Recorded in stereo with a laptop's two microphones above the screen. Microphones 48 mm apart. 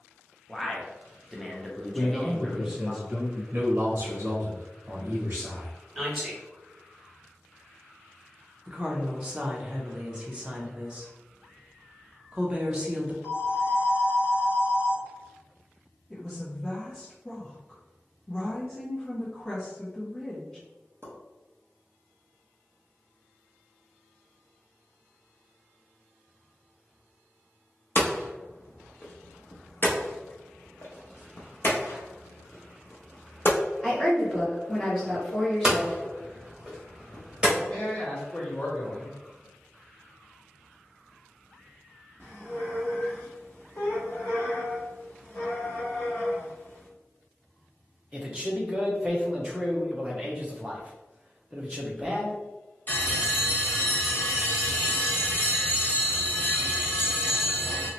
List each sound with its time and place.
0.5 s a man speaking: 5° left (ahead or behind), 0.7 m
1.9 s a man speaking: 10° right (ahead or behind), 1.2 m
3.5 s a man speaking: 55° right (ahead or behind), 1.0 m
6.0 s a man speaking: 5° right (ahead or behind), 1.8 m
8.7 s a woman speaking: 25° right (ahead or behind), 0.6 m
13.2 s a phone ringing: 85° left, 1.0 m
16.1 s a woman speaking: 10° left (ahead or behind), 1.2 m
21.0 s a pop: 40° right (ahead or behind), 1.1 m
27.9 s hammering: 55° left (ahead or behind), 0.6 m
33.8 s a woman speaking: 15° left (ahead or behind), 1.6 m
35.6 s hammering: 20° right (ahead or behind), 1.7 m
37.7 s a man speaking: 25° left (ahead or behind), 1.4 m
42.2 s a squeak: 50° left (ahead or behind), 0.7 m
48.1 s a man speaking: 25° right (ahead or behind), 0.6 m
52.9 s a bell: 40° left (ahead or behind), 1.1 m